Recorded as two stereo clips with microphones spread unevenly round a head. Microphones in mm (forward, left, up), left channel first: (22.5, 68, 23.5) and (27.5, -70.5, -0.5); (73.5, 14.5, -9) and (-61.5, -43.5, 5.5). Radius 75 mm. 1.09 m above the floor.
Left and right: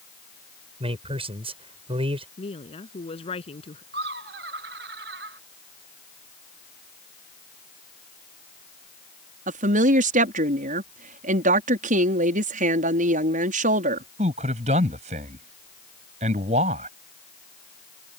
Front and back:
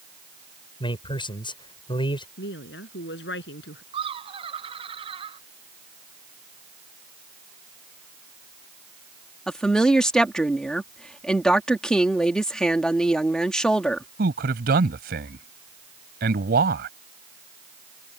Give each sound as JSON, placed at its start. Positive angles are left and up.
{"t": 0.8, "sound": "a man speaking", "azimuth_deg": -35}
{"t": 2.4, "sound": "a woman speaking", "azimuth_deg": 45}
{"t": 3.9, "sound": "laughter", "azimuth_deg": -105}
{"t": 9.5, "sound": "a woman speaking", "azimuth_deg": -65}
{"t": 14.2, "sound": "a man speaking", "azimuth_deg": -135}